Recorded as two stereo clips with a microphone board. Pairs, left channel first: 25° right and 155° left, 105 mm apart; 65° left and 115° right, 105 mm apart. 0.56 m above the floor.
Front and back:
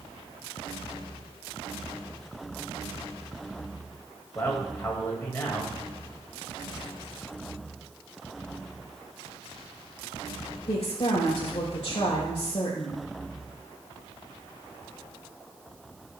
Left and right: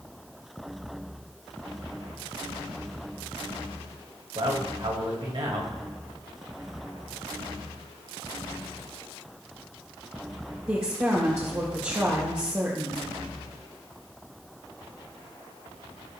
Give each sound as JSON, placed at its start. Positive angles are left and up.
{"t": 4.3, "sound": "a man speaking", "azimuth_deg": -90, "distance_m": 2.5}
{"t": 10.7, "sound": "a woman speaking", "azimuth_deg": -55, "distance_m": 1.9}